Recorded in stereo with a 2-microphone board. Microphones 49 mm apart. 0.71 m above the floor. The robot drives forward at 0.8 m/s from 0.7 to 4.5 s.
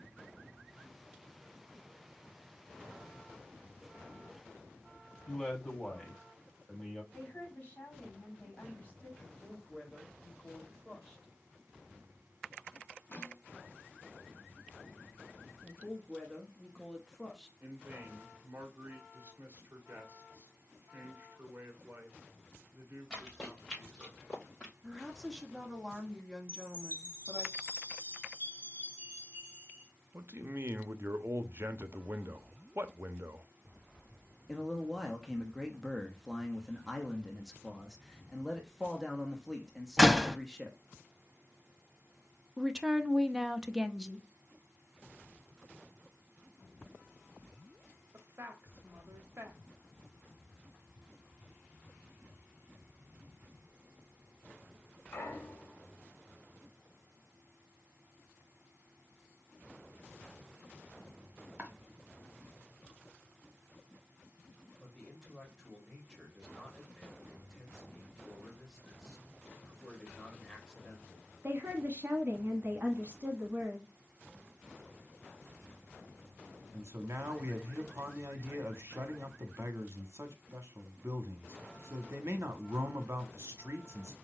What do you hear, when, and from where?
5.3 s a man speaking: 10° left (ahead or behind), 4 m
7.1 s a woman speaking: 35° left (ahead or behind), 4 m
9.2 s a woman speaking: 5° left (ahead or behind), 3 m
13.1 s a snare drum: 40° left (ahead or behind), 3.5 m
15.6 s a woman speaking: 10° left (ahead or behind), 0.9 m
17.6 s a man speaking: 45° right (ahead or behind), 2.0 m
23.1 s running footsteps: 5° left (ahead or behind), 4 m; by 24.7 s 15° left (ahead or behind), 3.5 m
24.8 s a woman speaking: 5° right (ahead or behind), 1.4 m
26.5 s a chime: 40° left (ahead or behind), 1.3 m
30.1 s a man speaking: 50° right (ahead or behind), 0.7 m
34.5 s a man speaking: centre (ahead or behind), 0.9 m
40.0 s a door slam: 10° right (ahead or behind), 0.7 m
42.6 s a woman speaking: 10° right (ahead or behind), 0.7 m
48.1 s a woman speaking: 60° right (ahead or behind), 1.3 m
55.1 s a clunk: 60° left (ahead or behind), 1.4 m
61.6 s chopping: 30° right (ahead or behind), 1.6 m
64.8 s a man speaking: 10° left (ahead or behind), 3 m
71.4 s a woman speaking: 45° right (ahead or behind), 1.4 m
76.7 s a man speaking: 60° right (ahead or behind), 1.0 m